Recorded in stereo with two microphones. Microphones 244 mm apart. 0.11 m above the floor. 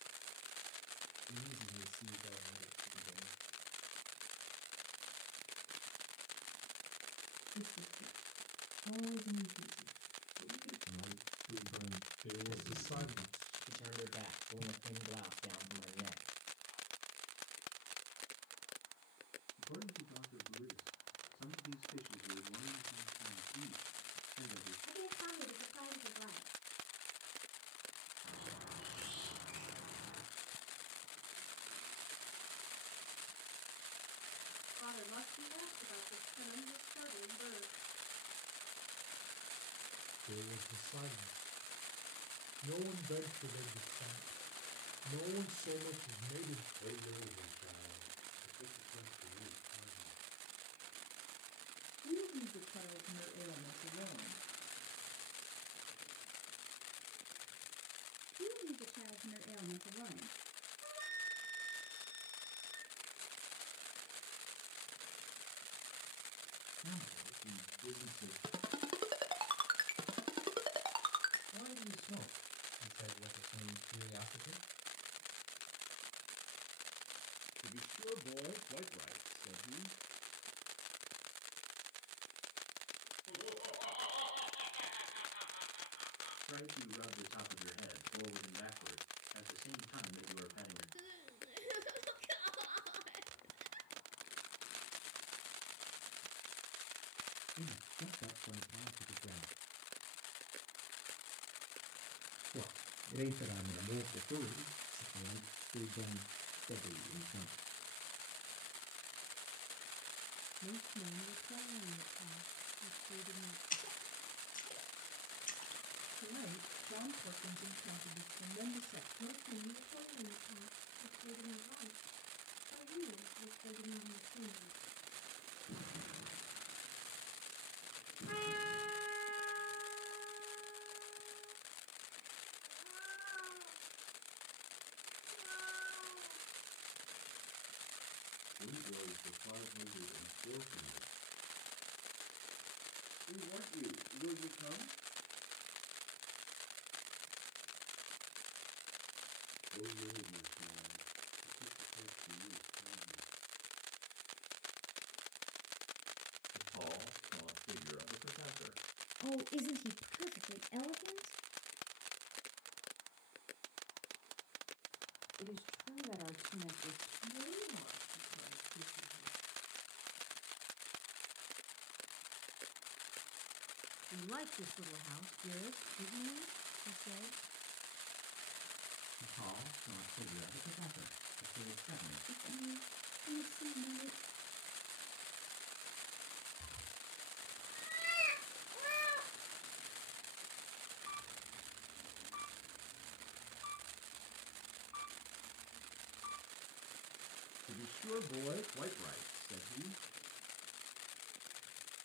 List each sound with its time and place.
1.3 s a man speaking: 55° left (ahead or behind), 3 m; by 3.4 s 30° left (ahead or behind), 3.5 m
7.5 s a woman speaking: 75° left (ahead or behind), 9 m
10.9 s a man speaking: 70° left (ahead or behind), 6 m
12.2 s a man speaking: 65° left (ahead or behind), 5 m
13.6 s a man speaking: 35° right (ahead or behind), 4 m
19.6 s a man speaking: 80° left, 10 m
24.9 s a woman speaking: 85° left, 9 m
28.2 s a squeak: 70° left (ahead or behind), 6 m
34.8 s a woman speaking: 75° left (ahead or behind), 7 m
40.3 s a man speaking: 70° right (ahead or behind), 3 m
46.8 s a man speaking: 80° left, 9 m
52.0 s a woman speaking: 50° left (ahead or behind), 4 m
58.4 s a woman speaking: 45° right (ahead or behind), 1.7 m
60.8 s a flute: 65° left (ahead or behind), 10 m
66.8 s a man speaking: 70° left (ahead or behind), 5.5 m
68.4 s a ringtone: 20° right (ahead or behind), 0.6 m
71.5 s a man speaking: 50° left (ahead or behind), 4.5 m
77.6 s a man speaking: 30° left (ahead or behind), 1.9 m
83.3 s laughter: 60° left (ahead or behind), 8 m
86.5 s a man speaking: 80° left, 10 m
91.0 s crying: 30° right (ahead or behind), 0.9 m
97.6 s a man speaking: 50° left (ahead or behind), 2.0 m
102.5 s a man speaking: 35° right (ahead or behind), 1.9 m
105.1 s a man speaking: 40° left (ahead or behind), 3 m
110.6 s a woman speaking: 20° left (ahead or behind), 1.5 m
113.7 s a splash: 35° left (ahead or behind), 1.1 m
116.2 s a woman speaking: 50° right (ahead or behind), 2.5 m
119.2 s a woman speaking: 70° left (ahead or behind), 7 m
125.7 s an explosion: 80° left, 6.5 m
128.3 s a trumpet: 55° left (ahead or behind), 7.5 m
132.7 s a cat meowing: 65° left (ahead or behind), 3.5 m
138.6 s a man speaking: 70° left (ahead or behind), 7.5 m
143.3 s a man speaking: 60° left (ahead or behind), 6 m
149.7 s a man speaking: 75° left (ahead or behind), 7 m
156.5 s a man speaking: 75° left (ahead or behind), 7 m
159.2 s a woman speaking: 30° left (ahead or behind), 1.5 m
165.4 s a woman speaking: 10° right (ahead or behind), 3.5 m
167.2 s a woman speaking: 80° left, 6.5 m
174.1 s a woman speaking: 5° left (ahead or behind), 1.1 m
179.2 s a man speaking: 65° left (ahead or behind), 5.5 m
182.3 s a woman speaking: 35° left (ahead or behind), 3 m
186.6 s a cat meowing: 35° right (ahead or behind), 1.7 m
191.1 s a camera shutter: 65° left (ahead or behind), 7.5 m
197.7 s a man speaking: 5° left (ahead or behind), 1.7 m